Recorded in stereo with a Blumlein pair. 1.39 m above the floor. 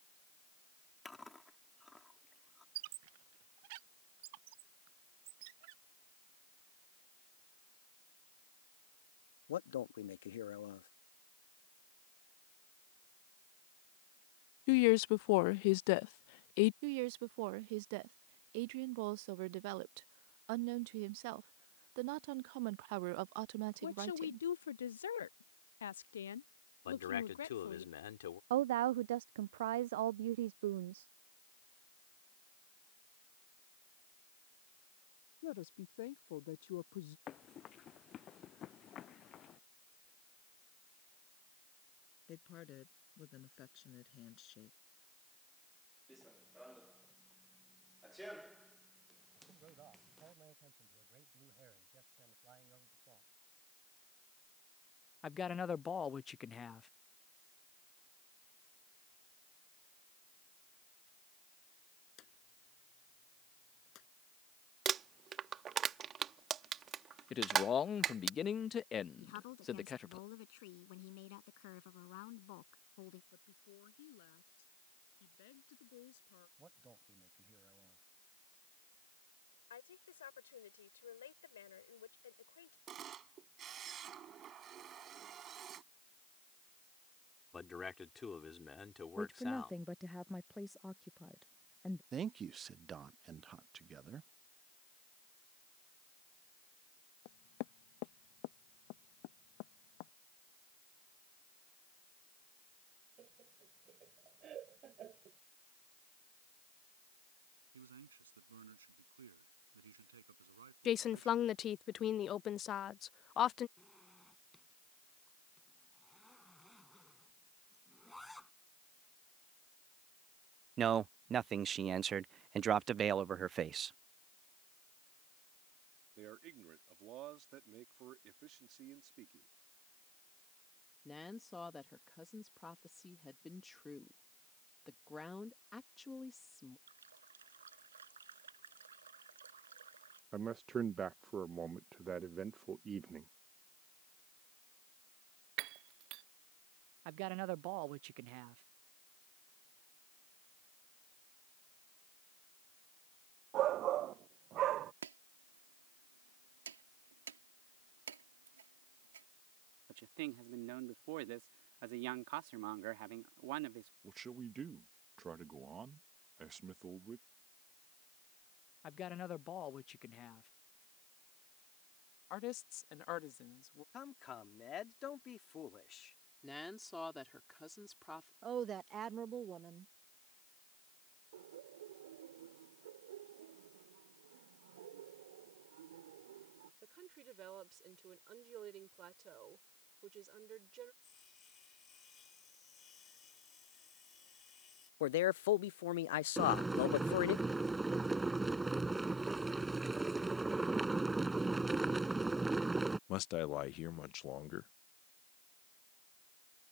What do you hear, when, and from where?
1.1 s chewing: 5° left
2.8 s a squeak: 50° right
9.5 s a man speaking: 60° left
14.7 s a woman speaking: 45° left
16.8 s a woman speaking: 50° right
23.8 s a woman speaking: 65° left
26.9 s a man speaking: 60° left
28.5 s a woman speaking: 55° right
35.4 s a woman speaking: 55° left
37.3 s running footsteps: 30° left
42.3 s a woman speaking: 35° left
46.1 s running footsteps: 5° right
49.4 s a man speaking: 30° right
55.2 s a man speaking: 20° left
62.2 s a drawer: 35° left
64.8 s crumpling: 25° right
67.3 s a man speaking: 20° left
69.2 s a woman speaking: 50° left
73.3 s a woman speaking: 55° left
76.6 s a man speaking: 15° right
79.7 s a woman speaking: 65° left
82.9 s a camera shutter: 30° right
87.5 s a man speaking: 15° left
89.2 s a woman speaking: 5° left
92.1 s a man speaking: 25° right
97.2 s knocking: 45° left
103.2 s laughter: 30° right
107.7 s a man speaking: 65° right
110.8 s a woman speaking: 30° left
113.8 s a zipper: straight ahead
120.8 s a man speaking: 25° right
126.2 s a man speaking: 35° right
131.1 s a woman speaking: 10° left
136.9 s a running tap: 70° right
140.3 s a man speaking: 20° right
145.6 s breaking glass: 40° right
147.1 s a man speaking: 45° right
153.5 s a shout: 35° right
155.0 s chopping: 65° right
159.9 s a man speaking: 50° right
164.0 s a man speaking: 20° right
168.8 s a man speaking: 30° left
172.3 s a woman speaking: 40° left
173.9 s a man speaking: 25° left
176.4 s a woman speaking: 5° left
178.4 s a woman speaking: 25° right
181.3 s laughter: 60° right
186.8 s a woman speaking: 30° right
191.0 s sawing: 25° left
195.0 s a man speaking: 55° left
196.4 s boiling: 10° right
203.1 s a man speaking: 40° left